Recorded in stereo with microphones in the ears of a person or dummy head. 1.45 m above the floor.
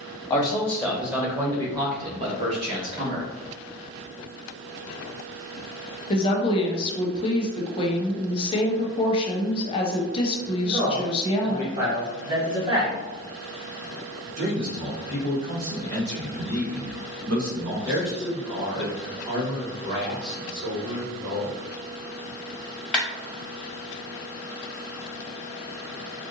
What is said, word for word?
Our soul stuff is not going to be pocketed by the first chance comer. His ugliness would please the Queen in the same proportions as it displeased no, Josiana. That is a fact. During this time, people were constantly entering and leaving. Most of them all. There's the guard, armor of brass, silver, gold.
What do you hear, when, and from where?
0.3 s a man speaking: 20° left (ahead or behind), 0.8 m; by 3.2 s 45° right (ahead or behind), 1.9 m
6.1 s a woman speaking: 30° left (ahead or behind), 0.8 m
10.6 s a man speaking: 35° right (ahead or behind), 2.0 m
14.4 s a man speaking: 80° right, 1.6 m
17.8 s a man speaking: 30° right (ahead or behind), 1.7 m
22.9 s a clap: 5° left (ahead or behind), 1.1 m